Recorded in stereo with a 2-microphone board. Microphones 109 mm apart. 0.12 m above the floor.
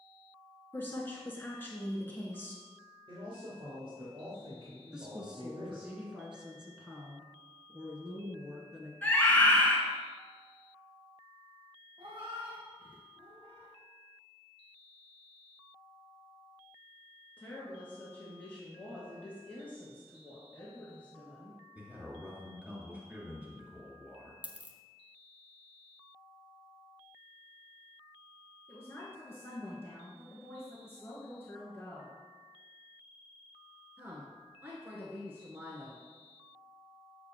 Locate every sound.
0.7 s a woman speaking: 20° left (ahead or behind), 1.2 m
3.1 s a man speaking: 50° right (ahead or behind), 2.5 m
4.9 s a woman speaking: 10° right (ahead or behind), 1.4 m
9.0 s a scream: 20° left (ahead or behind), 1.4 m
12.0 s a cat meowing: 45° right (ahead or behind), 1.8 m
17.4 s a woman speaking: 15° left (ahead or behind), 1.7 m
21.8 s a man speaking: 15° right (ahead or behind), 1.9 m
24.4 s a dropped coin: 15° right (ahead or behind), 0.6 m
28.7 s a woman speaking: 20° left (ahead or behind), 1.4 m
34.0 s a woman speaking: 20° right (ahead or behind), 1.3 m